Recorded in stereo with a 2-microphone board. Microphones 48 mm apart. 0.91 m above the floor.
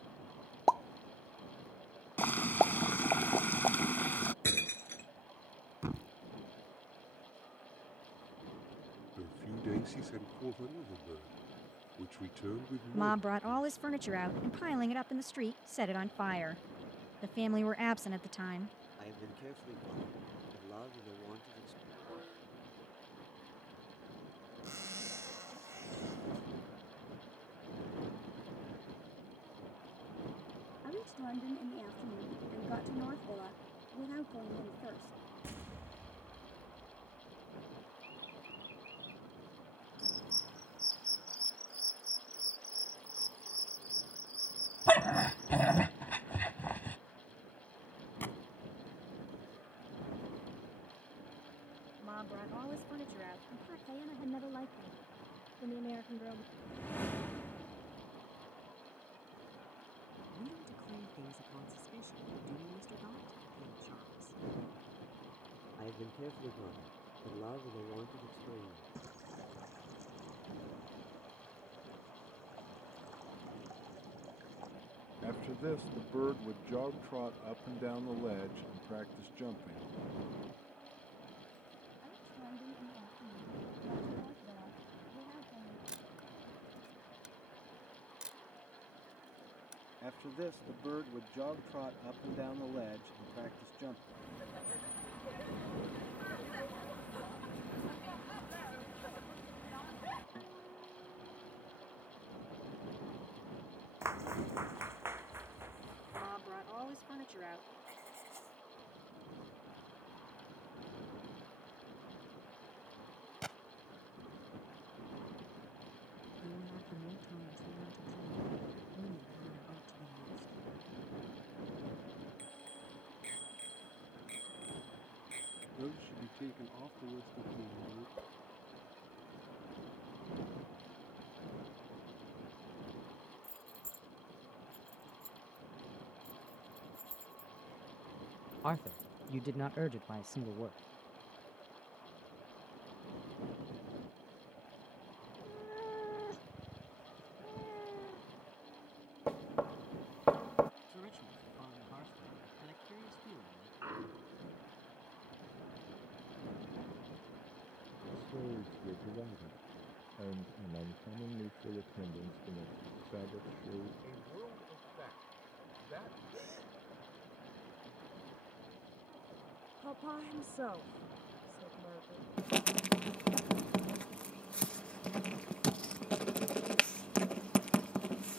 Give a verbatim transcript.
He sent forth another bird, which returned with more. Mom brought all his furniture out and, piling it up in the street, set it on fire. The family were absent at the time. I have been carefully brought, and love and the want of experience. I reached London in the afternoon and got to North Villa without going in first. Mom brought all his furniture out, and Pat Diana had never liked him. When the American girl we don't declare things upon suspicion, do you, Mister Gaunt? Said Charles. I have been carefully brought, but love and the want of experience. After this, the bird would jog trot up and down the ledge and practice jumping. After this, the bird would jog trot up and down the ledge and practice jumping. Mom brought all his furniture out. Those should be taken off the list of things. Arthur, you did not urge it by a single word. Sir Richmond, Father Hearthstone, had a curious feeling that... Souls were provided, and an uncommonly full attendance the next Sabbath show. A world of facts. That Papa himself, said Margaret.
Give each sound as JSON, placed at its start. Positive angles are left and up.
{"t": 0.7, "sound": "a pop", "side_deg": 5}
{"t": 2.2, "sound": "boiling", "side_deg": 45}
{"t": 4.4, "sound": "breaking glass", "side_deg": 60}
{"t": 5.8, "sound": "a thud", "side_deg": -75}
{"t": 9.2, "sound": "a man speaking", "side_deg": 0}
{"t": 12.9, "sound": "a woman speaking", "side_deg": 5}
{"t": 19.0, "sound": "a man speaking", "side_deg": 5}
{"t": 21.9, "sound": "dishes clattering", "side_deg": -35}
{"t": 24.6, "sound": "a zipper", "side_deg": -80}
{"t": 30.8, "sound": "a woman speaking", "side_deg": 65}
{"t": 35.4, "sound": "an explosion", "side_deg": -50}
{"t": 38.0, "sound": "a bird", "side_deg": -65}
{"t": 40.0, "sound": "a bird", "side_deg": -85}
{"t": 44.9, "sound": "a dog barking", "side_deg": 40}
{"t": 48.2, "sound": "a gunshot", "side_deg": 50}
{"t": 52.0, "sound": "a woman speaking", "side_deg": -45}
{"t": 53.9, "sound": "a woman speaking", "side_deg": 60}
{"t": 56.6, "sound": "a whoosh", "side_deg": 40}
{"t": 60.3, "sound": "a woman speaking", "side_deg": -60}
{"t": 65.8, "sound": "a man speaking", "side_deg": 80}
{"t": 69.0, "sound": "a splash", "side_deg": -80}
{"t": 75.2, "sound": "a man speaking", "side_deg": -50}
{"t": 82.0, "sound": "a woman speaking", "side_deg": -50}
{"t": 85.9, "sound": "a camera shutter", "side_deg": -15}
{"t": 90.0, "sound": "a man speaking", "side_deg": -60}
{"t": 94.1, "sound": "laughter", "side_deg": 35}
{"t": 100.3, "sound": "a guitar", "side_deg": 30}
{"t": 104.0, "sound": "footsteps", "side_deg": -70}
{"t": 106.2, "sound": "a woman speaking", "side_deg": -30}
{"t": 107.8, "sound": "writing", "side_deg": -65}
{"t": 113.4, "sound": "a gunshot", "side_deg": 10}
{"t": 116.4, "sound": "a woman speaking", "side_deg": 80}
{"t": 122.4, "sound": "a bicycle bell", "side_deg": 20}
{"t": 125.8, "sound": "a man speaking", "side_deg": -50}
{"t": 128.2, "sound": "a whoosh", "side_deg": -35}
{"t": 133.4, "sound": "keys jangling", "side_deg": 80}
{"t": 138.6, "sound": "a man speaking", "side_deg": 15}
{"t": 145.2, "sound": "a cat meowing", "side_deg": 65}
{"t": 149.3, "sound": "knocking", "side_deg": 25}
{"t": 150.9, "sound": "a man speaking", "side_deg": -15}
{"t": 153.8, "sound": "a clunk", "side_deg": -70}
{"t": 158.1, "sound": "a man speaking", "side_deg": -15}
{"t": 164.0, "sound": "a man speaking", "side_deg": -25}
{"t": 166.3, "sound": "a gasp", "side_deg": -65}
{"t": 169.8, "sound": "a woman speaking", "side_deg": -45}
{"t": 172.4, "sound": "writing", "side_deg": 25}